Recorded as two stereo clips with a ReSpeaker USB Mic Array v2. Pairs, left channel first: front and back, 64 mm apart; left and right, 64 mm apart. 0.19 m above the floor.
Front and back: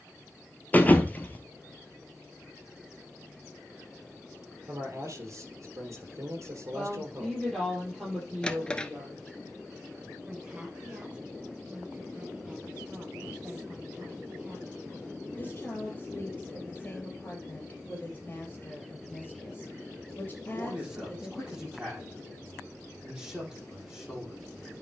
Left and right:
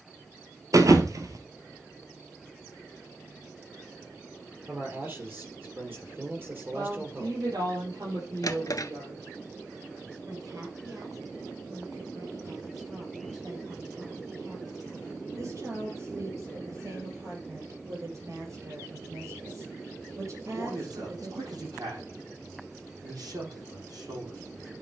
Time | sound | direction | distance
0.7 | a thud | 65° right | 1.4 m
4.7 | a man speaking | 145° right | 4 m
6.7 | a woman speaking | 95° right | 5.5 m
8.4 | a drawer | 75° left | 0.7 m
10.2 | a woman speaking | 105° right | 5 m
15.4 | a woman speaking | 60° right | 3.5 m
20.6 | a man speaking | 105° right | 7 m